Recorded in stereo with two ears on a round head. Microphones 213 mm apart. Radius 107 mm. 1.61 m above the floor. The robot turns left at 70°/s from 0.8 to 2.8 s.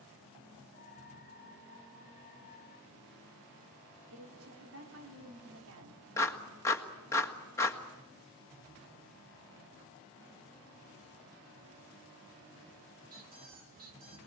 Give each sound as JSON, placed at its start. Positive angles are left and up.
{"t": 4.1, "sound": "a woman speaking", "side_deg": -65, "distance_m": 3.5}
{"t": 6.2, "sound": "a clap", "side_deg": 10, "distance_m": 1.7}
{"t": 13.1, "sound": "a squeak", "side_deg": -40, "distance_m": 5.0}